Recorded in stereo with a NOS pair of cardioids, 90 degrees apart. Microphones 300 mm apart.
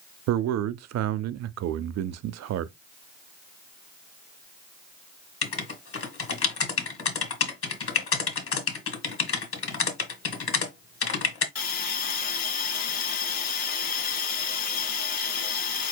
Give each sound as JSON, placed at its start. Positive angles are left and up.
{"t": 0.3, "sound": "a man speaking", "azimuth_deg": -60, "distance_m": 0.6}
{"t": 5.4, "sound": "writing", "azimuth_deg": 50, "distance_m": 1.7}
{"t": 11.6, "sound": "a hiss", "azimuth_deg": 50, "distance_m": 2.0}